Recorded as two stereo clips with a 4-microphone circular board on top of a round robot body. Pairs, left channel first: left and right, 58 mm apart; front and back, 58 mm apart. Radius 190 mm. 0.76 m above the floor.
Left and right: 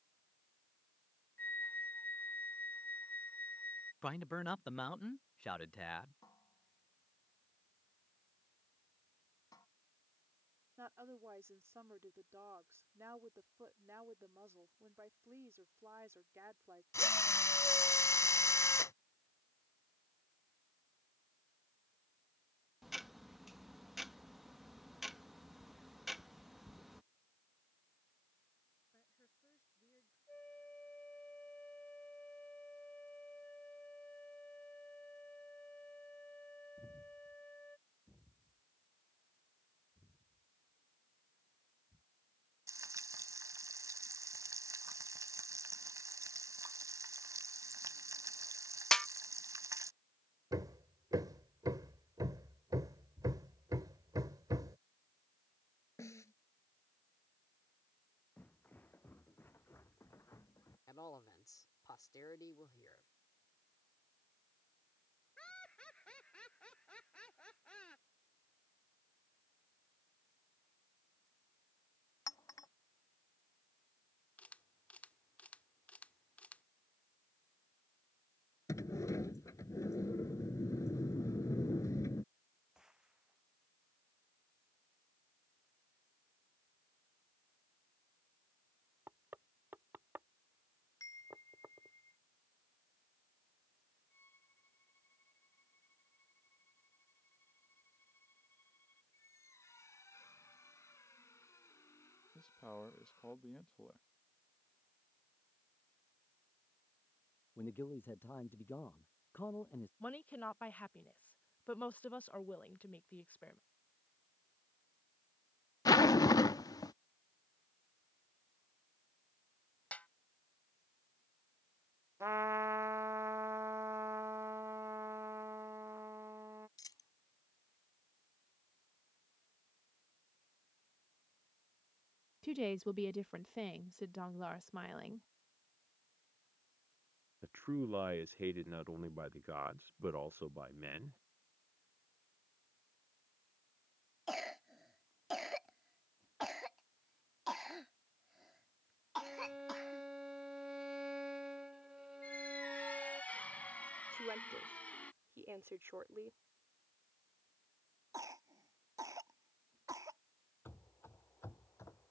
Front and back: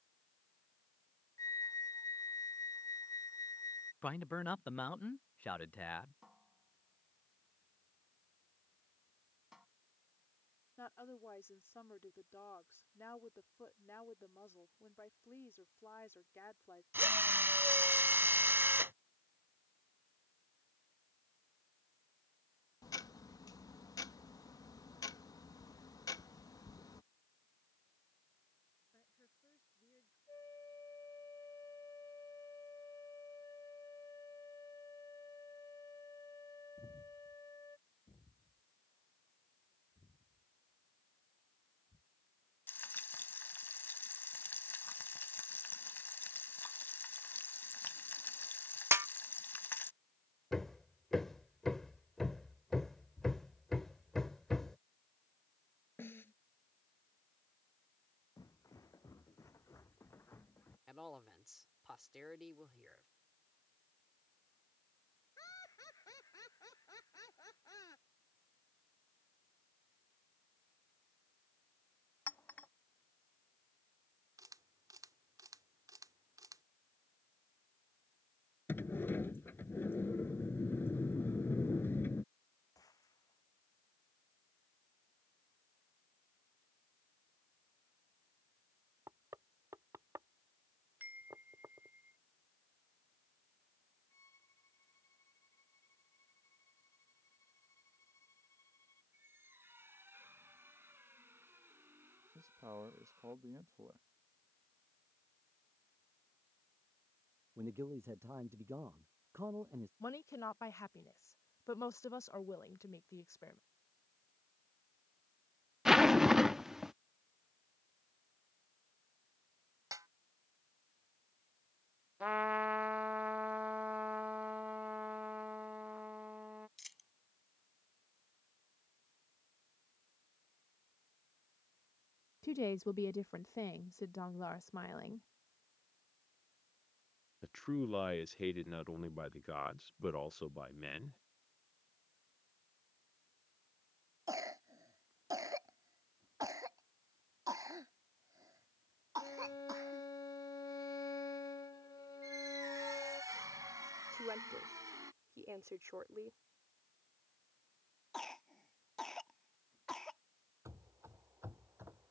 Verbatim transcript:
Trying to burn up the mountain? Shouted Tad. Not otherwise in summer do the dogs, now with the foot, now with the muzzle, when by fleas or flies or gadflies. But her first weird... At all events, posterity will hear of. This power is called the intellect. When the Gillies had time to be gone, Connell and his... Money cannot buy happiness, but most of us are willing to make the experiment. Two days will be a different thing, said Danglars, smiling. A true lie is hated not only by the gods, but also by men. To enter, he answered shortly.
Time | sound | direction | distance
1.4 | a flute | 30° left | ?
4.0 | a man speaking | 30° left | ?
6.2 | a cupboard door | 100° left | ?
10.8 | a woman speaking | 45° right | ?
16.9 | a drill | 130° left | ?
22.8 | ticking | 5° right | ?
28.9 | a woman speaking | 40° left | ?
30.3 | a flute | 25° left | ?
36.8 | breathing | 5° left | ?
42.7 | frying | 55° right | ?
48.9 | a snare drum | 165° left | ?
50.5 | hammering | 85° right | ?
56.0 | a snare drum | 55° left | ?
58.4 | footsteps | 25° left | ?
60.9 | a man speaking | 95° left | ?
65.4 | laughter | 15° left | ?
72.3 | a clink | 65° left | ?
74.4 | a camera shutter | 155° left | ?
78.7 | a sliding door | 55° left | ?
82.8 | a gunshot | 10° right | ?
89.1 | knocking | 145° right | ?
91.0 | a chime | 120° left | ?
94.1 | a violin | 40° left | ?
99.1 | a squeak | 130° left | ?
102.3 | a man speaking | 165° left | ?
107.6 | a man speaking | 140° left | ?
110.0 | a woman speaking | 25° left | ?
115.8 | a zipper | 100° left | ?
119.9 | a snare drum | 155° left | ?
122.2 | a trumpet | 115° right | ?
126.8 | a dropped coin | 90° left | ?
132.4 | a woman speaking | 10° right | ?
137.4 | a man speaking | 80° right | ?
144.3 | a cough | 175° right | ?
149.2 | a violin | 10° right | ?
152.2 | a squeak | 155° left | ?
154.1 | a woman speaking | 140° right | ?
158.1 | a cough | 80° right | ?
160.7 | running footsteps | 140° left | ?